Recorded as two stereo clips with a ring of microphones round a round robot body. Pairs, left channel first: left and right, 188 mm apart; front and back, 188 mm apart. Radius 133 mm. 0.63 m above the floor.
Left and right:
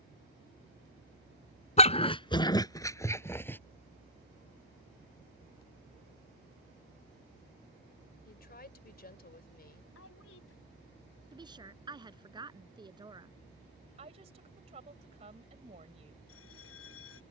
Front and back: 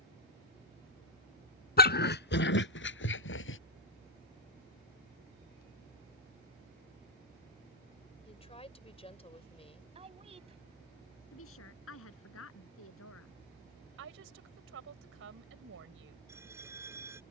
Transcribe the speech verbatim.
He tried to be gentle with me. I weep. To be sure, I had forgotten Theodora. I just took the trouble to come and warn you.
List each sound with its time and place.
1.8 s a dog barking: 35° left; by 3.6 s 10° left
8.2 s a woman speaking: 55° left
9.9 s a woman speaking: 120° left
11.3 s a woman speaking: 25° right
14.0 s a woman speaking: 155° right
16.3 s a bell: 105° left